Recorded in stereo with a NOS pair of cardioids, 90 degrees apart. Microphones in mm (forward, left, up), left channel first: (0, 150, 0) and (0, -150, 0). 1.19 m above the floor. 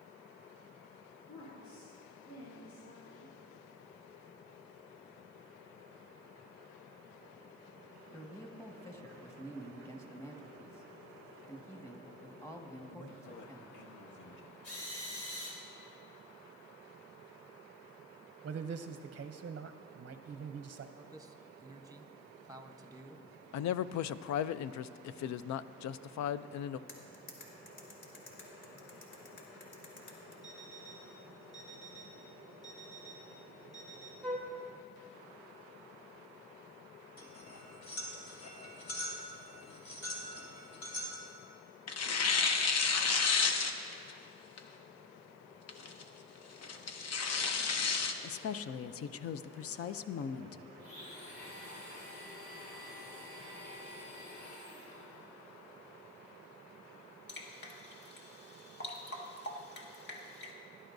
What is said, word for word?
Once in his life. Sir Leopold Fisher was leaning against the mantelpiece, and heaving with all the importance of pen. Whether this is the case or not might even be decisive. What this energy, power to do. I never push a private interest if it is not justified in an. Especially as he chose the precise moment.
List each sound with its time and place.
1.3 s a woman speaking: 70° left, 3.5 m
8.1 s a man speaking: 10° left, 1.7 m
12.9 s a man speaking: 40° left, 1.8 m
14.6 s a drill: 55° left, 4.5 m
18.4 s a man speaking: 40° right, 0.6 m
21.0 s a man speaking: 10° right, 1.0 m
23.5 s a man speaking: 65° left, 0.5 m
26.9 s cutlery clinking: 45° left, 3 m
30.4 s an alarm clock: 10° left, 3.5 m
34.2 s a flute: straight ahead, 0.9 m
37.2 s cutlery clinking: 60° left, 3 m
41.9 s tearing paper: 55° left, 1.0 m
48.2 s a woman speaking: 50° left, 0.6 m
50.8 s a blender: 50° left, 4 m
57.3 s dripping: 35° left, 1.9 m